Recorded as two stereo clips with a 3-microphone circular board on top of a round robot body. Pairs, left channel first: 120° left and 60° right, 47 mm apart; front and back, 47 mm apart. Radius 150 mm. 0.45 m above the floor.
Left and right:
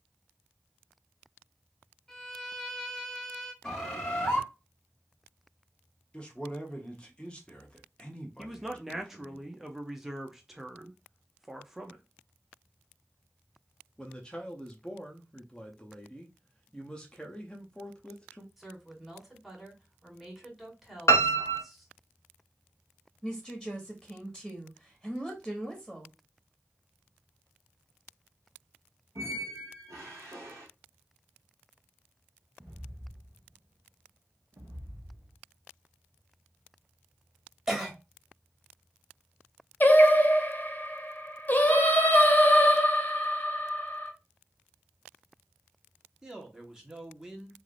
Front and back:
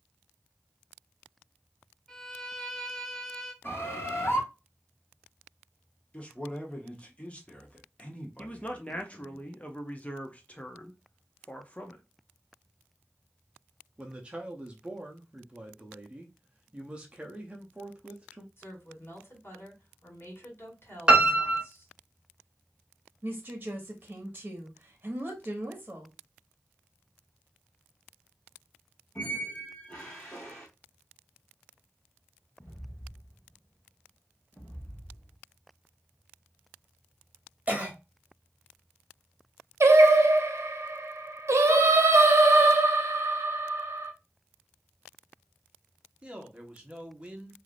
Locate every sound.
2.1 s a violin: 60° left, 0.7 m
3.6 s a bird: 45° left, 1.5 m
6.1 s a man speaking: 55° left, 1.0 m
8.4 s a man speaking: 15° left, 0.7 m
14.0 s a man speaking: 160° left, 0.8 m
18.6 s a woman speaking: 25° left, 2.0 m
21.1 s a piano: 105° left, 0.8 m
23.2 s a woman speaking: 160° right, 1.4 m
29.1 s a squeak: 70° right, 0.9 m
32.6 s footsteps: 40° left, 0.6 m; by 35.4 s 70° right, 1.4 m
37.7 s a cough: 135° right, 1.8 m
39.8 s singing: 170° left, 0.8 m
46.2 s a man speaking: 130° right, 1.3 m